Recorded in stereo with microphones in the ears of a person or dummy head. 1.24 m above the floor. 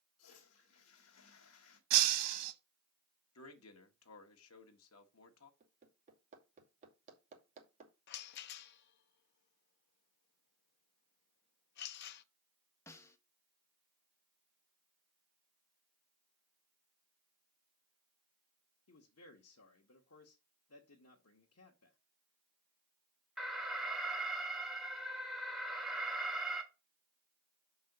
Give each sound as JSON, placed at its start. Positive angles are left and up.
{"t": 0.2, "sound": "a toilet flushing", "side_deg": 75, "distance_m": 1.7}
{"t": 1.9, "sound": "breaking glass", "side_deg": -45, "distance_m": 0.8}
{"t": 3.4, "sound": "a man speaking", "side_deg": 80, "distance_m": 1.5}
{"t": 5.6, "sound": "hammering", "side_deg": -40, "distance_m": 2.5}
{"t": 8.1, "sound": "a rattle", "side_deg": 60, "distance_m": 0.7}
{"t": 12.9, "sound": "a snare drum", "side_deg": 15, "distance_m": 1.1}
{"t": 18.9, "sound": "a man speaking", "side_deg": 80, "distance_m": 1.5}
{"t": 23.4, "sound": "an alarm", "side_deg": 0, "distance_m": 1.3}